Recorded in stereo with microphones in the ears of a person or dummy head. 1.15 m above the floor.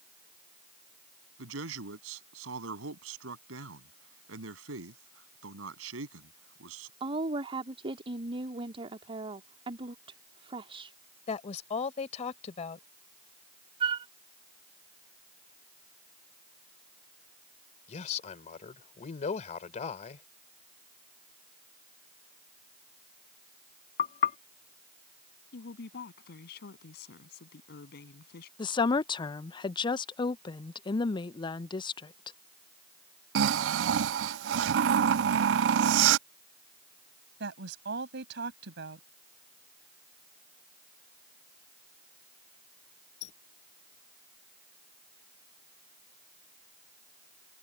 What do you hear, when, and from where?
1.4 s a man speaking: 90° right
7.0 s a woman speaking: 30° right (ahead or behind)
11.3 s a woman speaking: 45° left (ahead or behind)
13.8 s a flute: 30° right (ahead or behind)
17.9 s a man speaking: 45° left (ahead or behind)
24.0 s knocking: 50° left (ahead or behind)
25.5 s a woman speaking: 70° left (ahead or behind)
28.6 s a woman speaking: 25° left (ahead or behind)
33.4 s snoring: 70° right (ahead or behind)
37.4 s a woman speaking: 70° right (ahead or behind)
43.2 s a squeak: 45° left (ahead or behind)